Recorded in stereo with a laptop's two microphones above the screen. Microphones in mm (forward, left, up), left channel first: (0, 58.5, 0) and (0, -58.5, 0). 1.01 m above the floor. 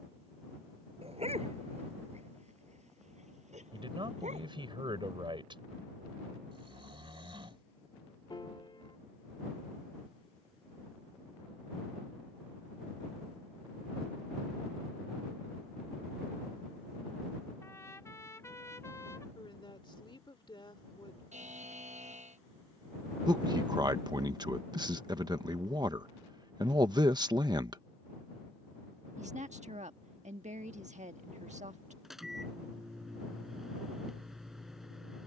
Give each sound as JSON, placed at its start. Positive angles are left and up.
{"t": 1.0, "sound": "a dog barking", "side_deg": -60}
{"t": 3.7, "sound": "a man speaking", "side_deg": -45}
{"t": 6.5, "sound": "snoring", "side_deg": -50}
{"t": 8.3, "sound": "a piano", "side_deg": 40}
{"t": 17.6, "sound": "a trumpet", "side_deg": 25}
{"t": 19.4, "sound": "a woman speaking", "side_deg": 45}
{"t": 21.3, "sound": "a buzzer", "side_deg": -85}
{"t": 23.3, "sound": "a man speaking", "side_deg": -35}
{"t": 29.2, "sound": "a woman speaking", "side_deg": -85}
{"t": 32.0, "sound": "a microwave", "side_deg": -5}